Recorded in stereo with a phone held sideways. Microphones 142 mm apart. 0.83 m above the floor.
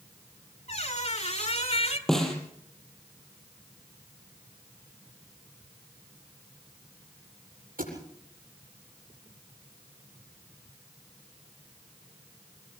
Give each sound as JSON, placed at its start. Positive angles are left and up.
{"t": 0.7, "sound": "a squeak", "side_deg": 50, "distance_m": 2.0}
{"t": 2.1, "sound": "a snare drum", "side_deg": 5, "distance_m": 5.5}
{"t": 7.8, "sound": "a thud", "side_deg": -85, "distance_m": 8.5}